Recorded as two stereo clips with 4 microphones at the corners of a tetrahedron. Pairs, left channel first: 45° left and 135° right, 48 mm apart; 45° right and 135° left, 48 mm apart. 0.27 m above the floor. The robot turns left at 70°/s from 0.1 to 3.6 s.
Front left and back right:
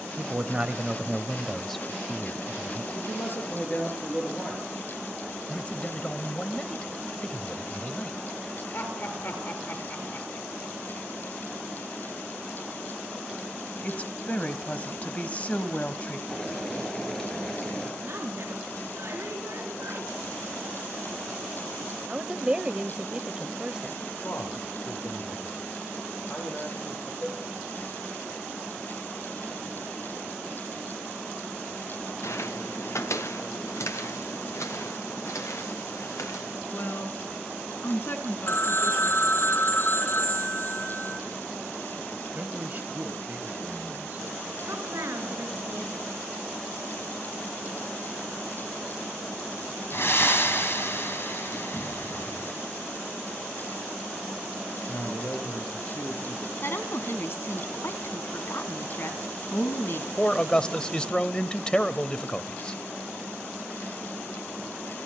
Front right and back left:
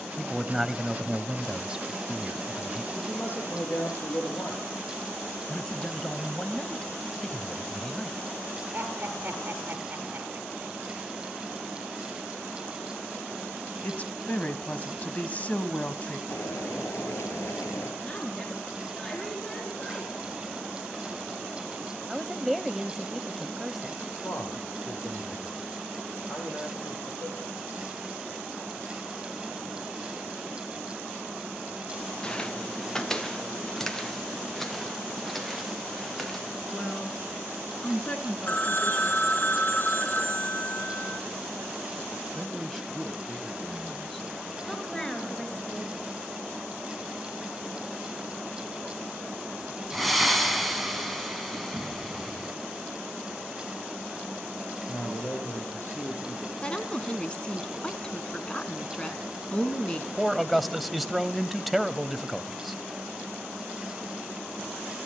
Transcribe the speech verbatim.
People would not even open their windows for fear of a leak. You must have only been up for a little while. What if you've done it all in one night? Then you wouldn't really like it. It's very pleasant to be so well treated. I'm never so tired in my life. I was a very insignificant person. Oh, I imagine Well, on second thought, position. Talk loud, Alexia. That Uncle Henry seems quite to have forgotten the threat. Only poor Augustus is thrown into terrible difficulties.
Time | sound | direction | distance
0.2 | a man speaking | 135° right | 1.0 m
2.9 | a man speaking | 30° left | 7 m
5.5 | a man speaking | 15° left | 1.0 m
8.7 | laughter | 85° left | 5.5 m
13.8 | a woman speaking | straight ahead | 1.3 m
16.3 | boiling | 30° right | 6 m
18.0 | a woman speaking | 105° right | 4 m
22.1 | a woman speaking | 150° right | 1.0 m
24.2 | a man speaking | straight ahead | 8.5 m
27.2 | a cowbell | 10° right | 1.9 m
32.2 | footsteps | 25° left | 1.5 m
36.7 | a woman speaking | 15° left | 3.5 m
38.5 | a phone ringing | 10° left | 2.5 m
42.3 | a man speaking | 130° right | 1.4 m
44.6 | a woman speaking | 120° right | 3.5 m
49.9 | breathing | 45° left | 2.5 m
54.9 | a man speaking | 5° left | 4.5 m
56.6 | a woman speaking | 20° left | 2 m
60.2 | a man speaking | 50° left | 0.9 m